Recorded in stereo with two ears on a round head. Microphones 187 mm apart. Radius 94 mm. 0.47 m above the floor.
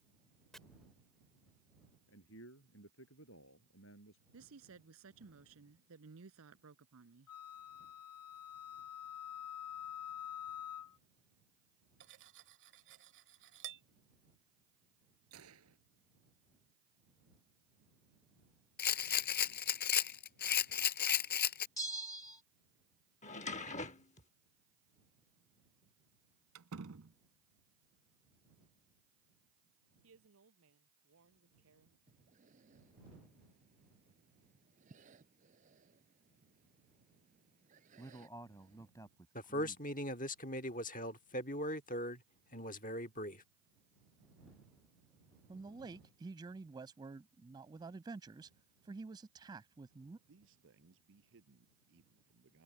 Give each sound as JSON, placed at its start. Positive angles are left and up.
{"t": 0.5, "sound": "chopping", "side_deg": 0}
{"t": 2.1, "sound": "a man speaking", "side_deg": 70}
{"t": 4.3, "sound": "a woman speaking", "side_deg": -80}
{"t": 7.3, "sound": "a flute", "side_deg": 80}
{"t": 12.0, "sound": "cutlery clinking", "side_deg": -60}
{"t": 15.3, "sound": "a gunshot", "side_deg": -85}
{"t": 18.8, "sound": "a rattle", "side_deg": 50}
{"t": 21.8, "sound": "a bell", "side_deg": 15}
{"t": 23.2, "sound": "a drawer", "side_deg": 35}
{"t": 26.6, "sound": "a door slam", "side_deg": -80}
{"t": 30.0, "sound": "a woman speaking", "side_deg": -70}
{"t": 32.1, "sound": "breathing", "side_deg": -35}
{"t": 38.0, "sound": "a man speaking", "side_deg": 15}
{"t": 39.4, "sound": "a man speaking", "side_deg": 40}
{"t": 45.5, "sound": "a man speaking", "side_deg": -20}
{"t": 50.3, "sound": "a man speaking", "side_deg": -70}